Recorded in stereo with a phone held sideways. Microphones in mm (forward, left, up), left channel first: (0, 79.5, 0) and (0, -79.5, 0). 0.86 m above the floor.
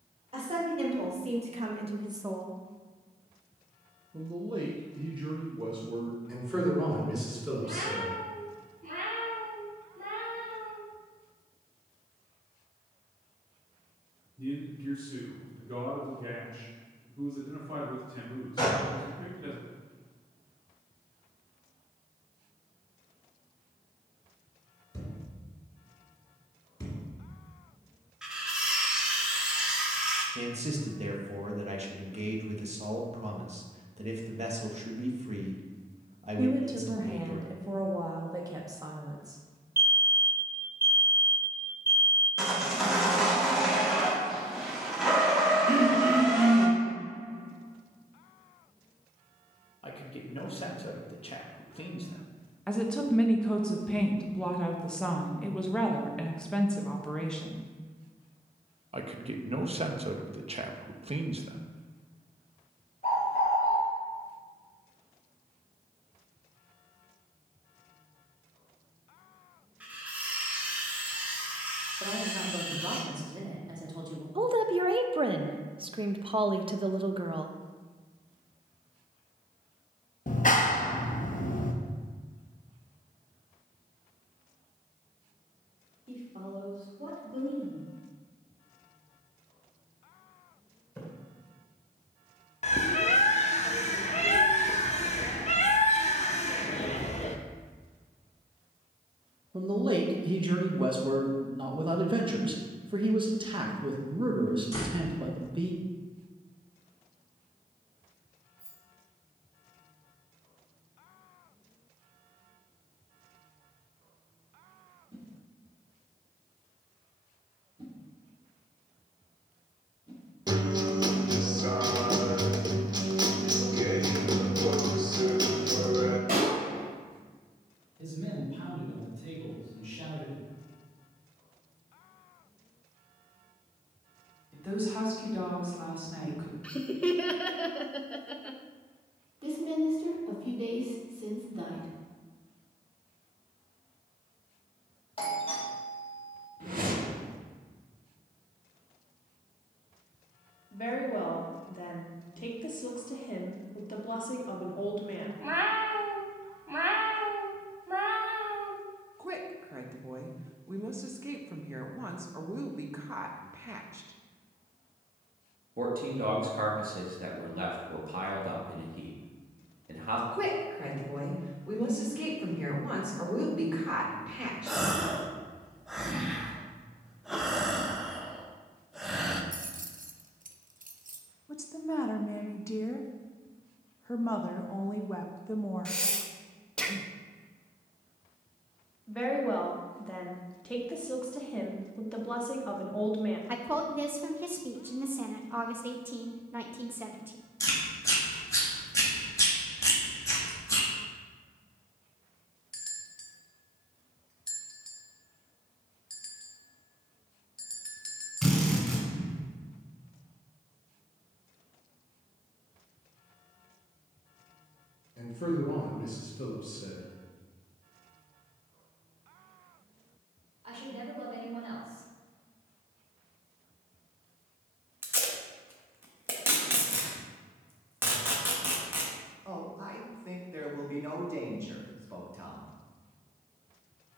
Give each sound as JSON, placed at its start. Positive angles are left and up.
{"t": 0.3, "sound": "a woman speaking", "side_deg": -40, "distance_m": 2.5}
{"t": 4.1, "sound": "a man speaking", "side_deg": -30, "distance_m": 0.8}
{"t": 6.3, "sound": "a man speaking", "side_deg": 0, "distance_m": 2.5}
{"t": 7.6, "sound": "a cat meowing", "side_deg": -60, "distance_m": 1.7}
{"t": 14.4, "sound": "a man speaking", "side_deg": -30, "distance_m": 2.0}
{"t": 18.6, "sound": "a gunshot", "side_deg": 30, "distance_m": 2.5}
{"t": 24.9, "sound": "a thud", "side_deg": 20, "distance_m": 2.5}
{"t": 28.2, "sound": "cutlery clinking", "side_deg": -5, "distance_m": 1.0}
{"t": 30.4, "sound": "a man speaking", "side_deg": -45, "distance_m": 1.0}
{"t": 36.4, "sound": "a woman speaking", "side_deg": -25, "distance_m": 0.8}
{"t": 39.8, "sound": "a fire alarm", "side_deg": -15, "distance_m": 1.3}
{"t": 42.4, "sound": "sawing", "side_deg": -5, "distance_m": 1.4}
{"t": 45.7, "sound": "throat clearing", "side_deg": -15, "distance_m": 1.1}
{"t": 49.8, "sound": "a man speaking", "side_deg": 35, "distance_m": 1.0}
{"t": 52.7, "sound": "a woman speaking", "side_deg": 5, "distance_m": 0.8}
{"t": 58.9, "sound": "a man speaking", "side_deg": -40, "distance_m": 0.6}
{"t": 63.0, "sound": "a bird", "side_deg": 50, "distance_m": 2.0}
{"t": 69.8, "sound": "cutlery clinking", "side_deg": -10, "distance_m": 1.1}
{"t": 72.0, "sound": "a woman speaking", "side_deg": -25, "distance_m": 1.4}
{"t": 74.3, "sound": "a woman speaking", "side_deg": -35, "distance_m": 0.5}
{"t": 80.3, "sound": "a clap", "side_deg": 55, "distance_m": 0.7}
{"t": 86.1, "sound": "a woman speaking", "side_deg": -55, "distance_m": 3.0}
{"t": 91.0, "sound": "a splash", "side_deg": 10, "distance_m": 1.7}
{"t": 92.6, "sound": "a bird", "side_deg": 45, "distance_m": 0.6}
{"t": 99.5, "sound": "a man speaking", "side_deg": -30, "distance_m": 0.9}
{"t": 104.7, "sound": "a door slam", "side_deg": 35, "distance_m": 1.9}
{"t": 108.6, "sound": "keys jangling", "side_deg": -85, "distance_m": 1.8}
{"t": 115.1, "sound": "a whoosh", "side_deg": -30, "distance_m": 1.9}
{"t": 120.5, "sound": "a guitar", "side_deg": -25, "distance_m": 0.6}
{"t": 126.3, "sound": "a pop", "side_deg": -65, "distance_m": 2.5}
{"t": 128.0, "sound": "a man speaking", "side_deg": -45, "distance_m": 3.0}
{"t": 134.5, "sound": "a woman speaking", "side_deg": -10, "distance_m": 2.5}
{"t": 136.6, "sound": "laughter", "side_deg": 5, "distance_m": 0.6}
{"t": 139.4, "sound": "a woman speaking", "side_deg": -35, "distance_m": 1.9}
{"t": 145.2, "sound": "a doorbell", "side_deg": 35, "distance_m": 1.7}
{"t": 146.6, "sound": "a whoosh", "side_deg": -60, "distance_m": 0.9}
{"t": 150.7, "sound": "a woman speaking", "side_deg": 55, "distance_m": 1.3}
{"t": 155.4, "sound": "a cat meowing", "side_deg": -15, "distance_m": 0.9}
{"t": 159.2, "sound": "a woman speaking", "side_deg": -15, "distance_m": 0.8}
{"t": 165.8, "sound": "a man speaking", "side_deg": -60, "distance_m": 1.1}
{"t": 170.3, "sound": "a woman speaking", "side_deg": -10, "distance_m": 3.0}
{"t": 174.7, "sound": "a gasp", "side_deg": 0, "distance_m": 0.8}
{"t": 179.5, "sound": "keys jangling", "side_deg": -55, "distance_m": 0.6}
{"t": 181.5, "sound": "a woman speaking", "side_deg": 20, "distance_m": 0.6}
{"t": 185.8, "sound": "breathing", "side_deg": 5, "distance_m": 0.6}
{"t": 189.1, "sound": "a woman speaking", "side_deg": 5, "distance_m": 1.2}
{"t": 193.5, "sound": "a woman speaking", "side_deg": -15, "distance_m": 0.8}
{"t": 197.6, "sound": "chewing", "side_deg": 20, "distance_m": 1.4}
{"t": 202.7, "sound": "a bell", "side_deg": 5, "distance_m": 1.1}
{"t": 208.4, "sound": "a drill", "side_deg": 0, "distance_m": 3.0}
{"t": 215.2, "sound": "a man speaking", "side_deg": 55, "distance_m": 1.3}
{"t": 220.6, "sound": "a woman speaking", "side_deg": -40, "distance_m": 2.5}
{"t": 225.0, "sound": "tape being pulled", "side_deg": -15, "distance_m": 1.2}
{"t": 229.4, "sound": "a man speaking", "side_deg": -15, "distance_m": 1.7}